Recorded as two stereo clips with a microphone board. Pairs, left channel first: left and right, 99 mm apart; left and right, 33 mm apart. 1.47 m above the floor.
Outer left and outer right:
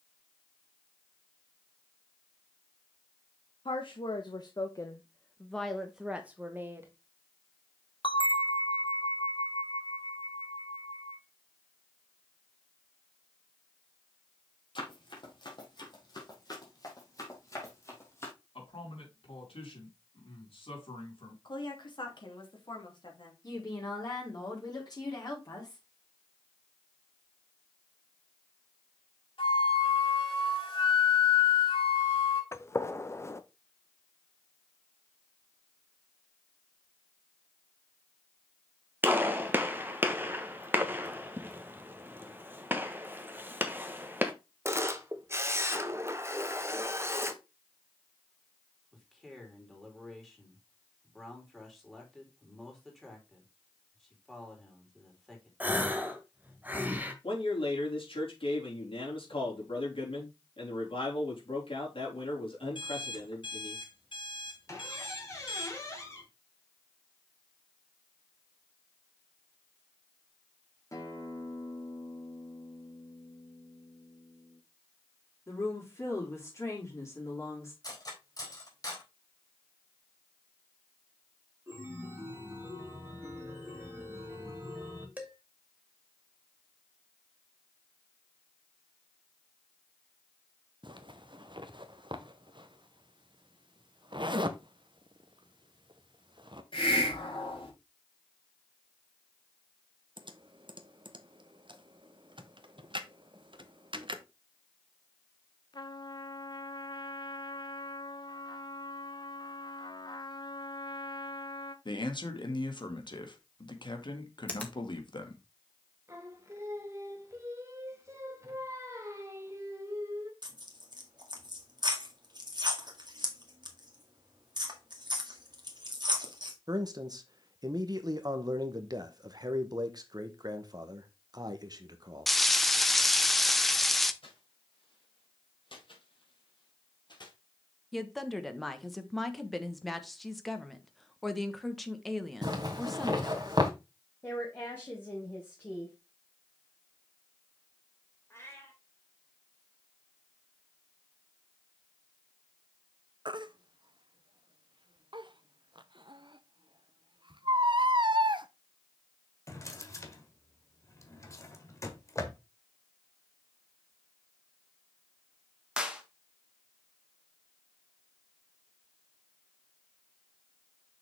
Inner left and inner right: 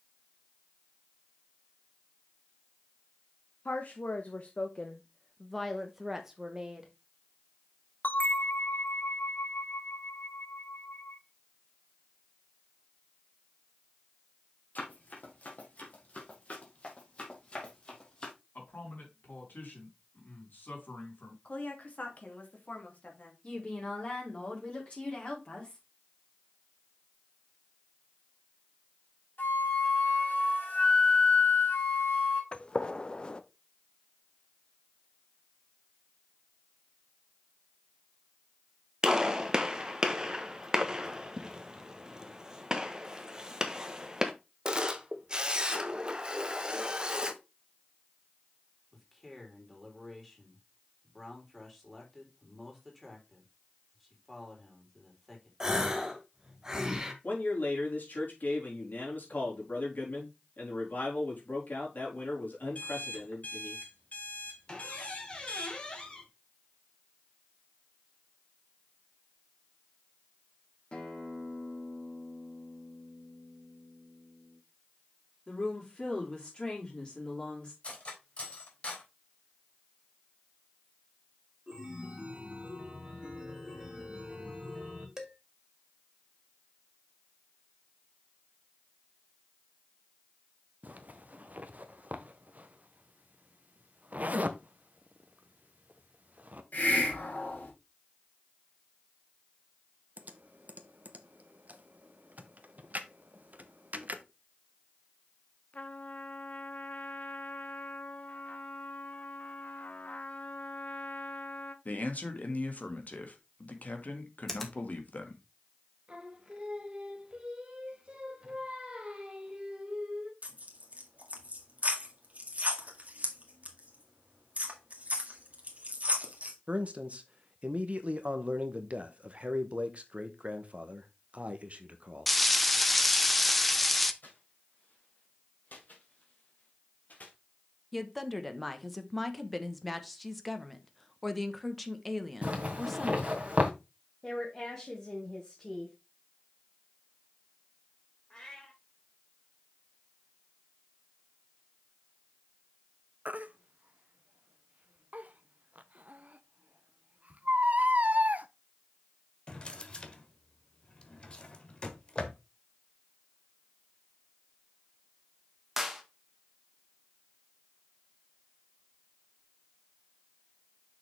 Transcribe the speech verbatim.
Harsh words were spoken, violent threats were made. A prominent politician mm, suffering from... Kolya Kosatkin was the foremost of them. You being our landlord, we look to you to help us. Care and deliberation, the brown thrush selected the most attractive, and she followed him through the thicket. One year later, this church gave a unanimous call to Brother Goodman, and the revival which broke out that winter was unprecedented in the... The room filled with strangeness in the long... They answered in the affirmative, but the captain could not believe them. For instance, immediately on learning the death of Harry Blake's great-grandfather, I issued a call. He had thundered at Mike as if Mike had been His Majesty's government, or the encroaching alien, or something else. There were ashes in his teeth.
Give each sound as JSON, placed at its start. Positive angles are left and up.
{"t": 3.6, "sound": "a woman speaking", "side_deg": 65, "distance_m": 1.2}
{"t": 8.0, "sound": "a bell", "side_deg": 65, "distance_m": 0.8}
{"t": 14.8, "sound": "running footsteps", "side_deg": 60, "distance_m": 4.0}
{"t": 18.6, "sound": "a man speaking", "side_deg": 80, "distance_m": 4.5}
{"t": 21.4, "sound": "a woman speaking", "side_deg": 60, "distance_m": 2.5}
{"t": 23.4, "sound": "a woman speaking", "side_deg": 45, "distance_m": 3.0}
{"t": 29.4, "sound": "a flute", "side_deg": 75, "distance_m": 4.5}
{"t": 32.5, "sound": "a gunshot", "side_deg": 30, "distance_m": 0.7}
{"t": 39.0, "sound": "a gunshot", "side_deg": -20, "distance_m": 1.1}
{"t": 44.6, "sound": "a camera shutter", "side_deg": -30, "distance_m": 0.9}
{"t": 48.9, "sound": "a man speaking", "side_deg": 5, "distance_m": 4.0}
{"t": 55.6, "sound": "a gasp", "side_deg": -20, "distance_m": 1.5}
{"t": 57.2, "sound": "a man speaking", "side_deg": 70, "distance_m": 4.5}
{"t": 62.8, "sound": "an alarm clock", "side_deg": 60, "distance_m": 3.5}
{"t": 64.7, "sound": "a squeak", "side_deg": 30, "distance_m": 2.5}
{"t": 70.9, "sound": "a guitar", "side_deg": 35, "distance_m": 2.5}
{"t": 75.5, "sound": "a woman speaking", "side_deg": 30, "distance_m": 3.5}
{"t": 77.8, "sound": "cutlery clinking", "side_deg": 40, "distance_m": 4.0}
{"t": 81.7, "sound": "a chime", "side_deg": -30, "distance_m": 2.0}
{"t": 85.2, "sound": "dishes clattering", "side_deg": -20, "distance_m": 2.5}
{"t": 90.8, "sound": "a zipper", "side_deg": -60, "distance_m": 0.9}
{"t": 96.7, "sound": "a hiss", "side_deg": 70, "distance_m": 4.5}
{"t": 100.2, "sound": "typing on a keyboard", "side_deg": -60, "distance_m": 0.9}
{"t": 105.7, "sound": "a trumpet", "side_deg": 50, "distance_m": 0.8}
{"t": 111.8, "sound": "a man speaking", "side_deg": 55, "distance_m": 1.8}
{"t": 114.5, "sound": "a finger snap", "side_deg": 15, "distance_m": 1.9}
{"t": 116.1, "sound": "singing", "side_deg": -30, "distance_m": 1.6}
{"t": 120.4, "sound": "tearing paper", "side_deg": -50, "distance_m": 1.8}
{"t": 126.7, "sound": "a man speaking", "side_deg": -45, "distance_m": 1.0}
{"t": 132.3, "sound": "frying", "side_deg": 0, "distance_m": 0.7}
{"t": 134.2, "sound": "footsteps", "side_deg": 70, "distance_m": 4.5}
{"t": 137.9, "sound": "a woman speaking", "side_deg": 0, "distance_m": 1.2}
{"t": 142.4, "sound": "a zipper", "side_deg": -50, "distance_m": 2.0}
{"t": 144.2, "sound": "a woman speaking", "side_deg": 20, "distance_m": 2.0}
{"t": 148.3, "sound": "a cat meowing", "side_deg": 25, "distance_m": 3.0}
{"t": 153.2, "sound": "a baby crying", "side_deg": -60, "distance_m": 0.6}
{"t": 159.5, "sound": "a drawer", "side_deg": 35, "distance_m": 1.4}
{"t": 165.8, "sound": "a clap", "side_deg": -10, "distance_m": 1.4}